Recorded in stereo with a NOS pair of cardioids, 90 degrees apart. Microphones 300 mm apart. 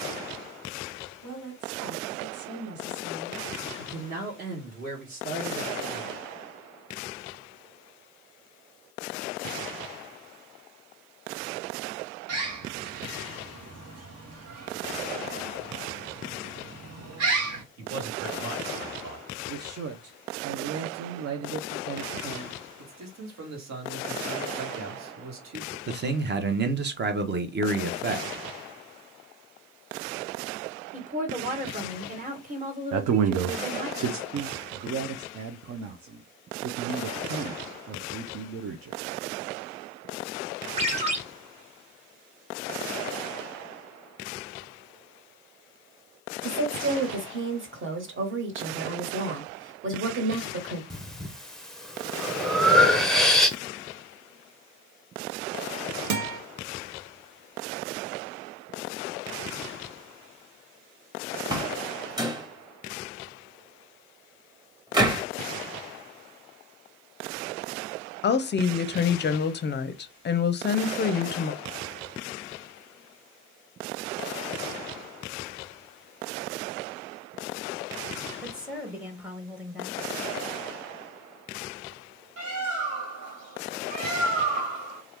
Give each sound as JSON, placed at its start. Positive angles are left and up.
{"t": 1.2, "sound": "a woman speaking", "azimuth_deg": -50, "distance_m": 1.8}
{"t": 3.8, "sound": "a man speaking", "azimuth_deg": -35, "distance_m": 1.2}
{"t": 12.3, "sound": "a bird", "azimuth_deg": -55, "distance_m": 1.1}
{"t": 17.8, "sound": "a man speaking", "azimuth_deg": -65, "distance_m": 1.7}
{"t": 19.5, "sound": "a man speaking", "azimuth_deg": -55, "distance_m": 0.6}
{"t": 22.8, "sound": "a man speaking", "azimuth_deg": -65, "distance_m": 1.4}
{"t": 25.9, "sound": "a man speaking", "azimuth_deg": -35, "distance_m": 0.9}
{"t": 30.9, "sound": "a woman speaking", "azimuth_deg": -25, "distance_m": 1.3}
{"t": 32.9, "sound": "a man speaking", "azimuth_deg": -65, "distance_m": 0.6}
{"t": 34.3, "sound": "a man speaking", "azimuth_deg": -50, "distance_m": 0.5}
{"t": 40.8, "sound": "a ringtone", "azimuth_deg": -20, "distance_m": 1.3}
{"t": 46.4, "sound": "a woman speaking", "azimuth_deg": -40, "distance_m": 1.5}
{"t": 50.9, "sound": "breathing", "azimuth_deg": 0, "distance_m": 0.6}
{"t": 56.1, "sound": "a guitar", "azimuth_deg": -65, "distance_m": 0.9}
{"t": 61.5, "sound": "a door slam", "azimuth_deg": -15, "distance_m": 1.4}
{"t": 68.2, "sound": "a woman speaking", "azimuth_deg": 35, "distance_m": 0.5}
{"t": 78.4, "sound": "a woman speaking", "azimuth_deg": -5, "distance_m": 0.9}
{"t": 82.4, "sound": "a bird", "azimuth_deg": -60, "distance_m": 1.9}